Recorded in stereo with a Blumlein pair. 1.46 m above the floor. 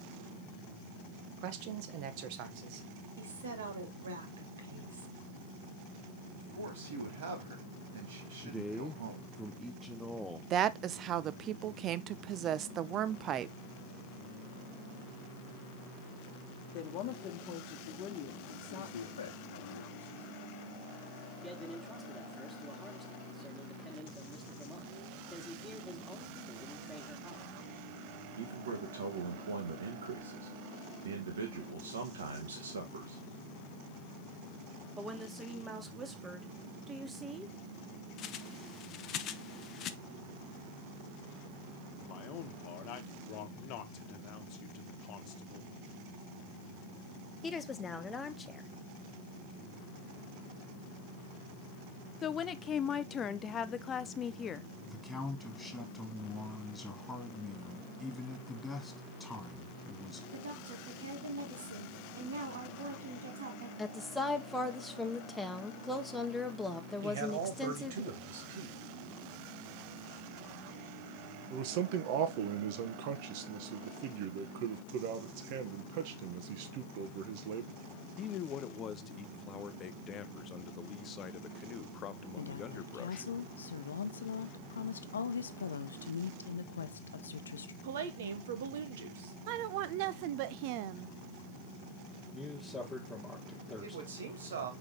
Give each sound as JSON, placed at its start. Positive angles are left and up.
{"t": 1.4, "sound": "a man speaking", "azimuth_deg": -45, "distance_m": 1.3}
{"t": 3.2, "sound": "a woman speaking", "azimuth_deg": -70, "distance_m": 2.5}
{"t": 6.3, "sound": "a man speaking", "azimuth_deg": -60, "distance_m": 2.5}
{"t": 8.4, "sound": "a man speaking", "azimuth_deg": 5, "distance_m": 0.7}
{"t": 10.5, "sound": "a woman speaking", "azimuth_deg": -30, "distance_m": 0.6}
{"t": 16.7, "sound": "a woman speaking", "azimuth_deg": 35, "distance_m": 1.2}
{"t": 18.7, "sound": "a man speaking", "azimuth_deg": 65, "distance_m": 1.1}
{"t": 21.4, "sound": "a man speaking", "azimuth_deg": 5, "distance_m": 1.9}
{"t": 28.4, "sound": "a man speaking", "azimuth_deg": -65, "distance_m": 1.7}
{"t": 35.0, "sound": "a woman speaking", "azimuth_deg": -15, "distance_m": 1.7}
{"t": 38.2, "sound": "a bird", "azimuth_deg": 35, "distance_m": 0.7}
{"t": 42.0, "sound": "a man speaking", "azimuth_deg": 40, "distance_m": 1.2}
{"t": 47.4, "sound": "a woman speaking", "azimuth_deg": 15, "distance_m": 0.9}
{"t": 52.2, "sound": "a woman speaking", "azimuth_deg": 25, "distance_m": 0.6}
{"t": 54.8, "sound": "a man speaking", "azimuth_deg": 10, "distance_m": 2.5}
{"t": 60.3, "sound": "a woman speaking", "azimuth_deg": -70, "distance_m": 3.0}
{"t": 63.8, "sound": "a woman speaking", "azimuth_deg": 5, "distance_m": 1.3}
{"t": 67.0, "sound": "a man speaking", "azimuth_deg": -55, "distance_m": 2.5}
{"t": 71.5, "sound": "a man speaking", "azimuth_deg": -45, "distance_m": 1.3}
{"t": 78.2, "sound": "a man speaking", "azimuth_deg": 30, "distance_m": 0.8}
{"t": 82.4, "sound": "a woman speaking", "azimuth_deg": 70, "distance_m": 0.8}
{"t": 87.8, "sound": "a woman speaking", "azimuth_deg": -60, "distance_m": 1.3}
{"t": 89.5, "sound": "a woman speaking", "azimuth_deg": -45, "distance_m": 0.7}
{"t": 92.3, "sound": "a man speaking", "azimuth_deg": 10, "distance_m": 1.6}
{"t": 93.8, "sound": "a man speaking", "azimuth_deg": -65, "distance_m": 2.5}